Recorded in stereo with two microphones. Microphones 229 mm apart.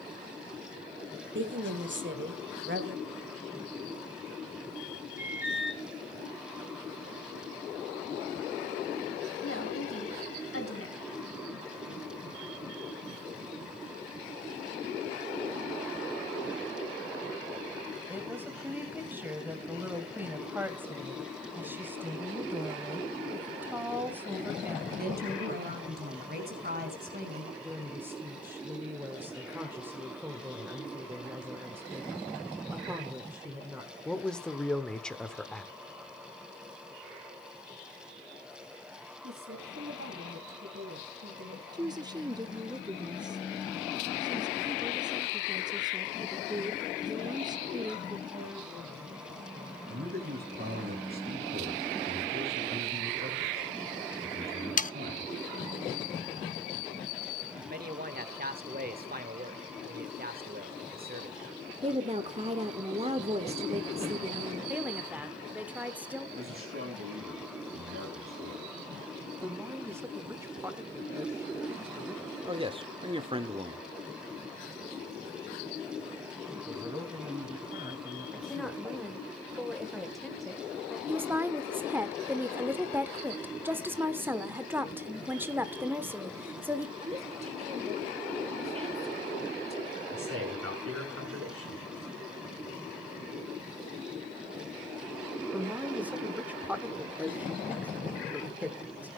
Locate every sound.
1.4 s a woman speaking: 55° right (ahead or behind), 1.9 m
5.2 s an alarm: 10° right (ahead or behind), 5 m
9.4 s a woman speaking: 70° left (ahead or behind), 4 m
18.1 s a woman speaking: 10° right (ahead or behind), 2 m
24.9 s a woman speaking: 45° right (ahead or behind), 4.5 m
27.6 s a woman speaking: 10° right (ahead or behind), 1.7 m
34.0 s a man speaking: 5° left (ahead or behind), 1.1 m
39.2 s a woman speaking: 75° right (ahead or behind), 3.5 m
41.7 s a woman speaking: 20° right (ahead or behind), 0.7 m
48.3 s a woman speaking: 30° right (ahead or behind), 8 m
49.9 s a man speaking: 45° right (ahead or behind), 5 m
54.8 s sawing: 35° left (ahead or behind), 0.7 m
57.7 s a man speaking: 40° right (ahead or behind), 1.2 m
61.8 s a woman speaking: 25° right (ahead or behind), 1.1 m
64.7 s a woman speaking: 5° right (ahead or behind), 1.0 m
66.3 s a man speaking: 70° right (ahead or behind), 5 m
69.4 s a man speaking: 10° right (ahead or behind), 1.1 m
72.5 s a man speaking: 25° right (ahead or behind), 0.9 m
76.7 s a man speaking: 20° right (ahead or behind), 3 m
78.3 s a woman speaking: centre (ahead or behind), 1.7 m
81.1 s a woman speaking: 10° right (ahead or behind), 0.9 m
87.0 s a woman speaking: 25° right (ahead or behind), 1.7 m
90.1 s a man speaking: 75° right (ahead or behind), 5.5 m
95.5 s a man speaking: 5° right (ahead or behind), 1.3 m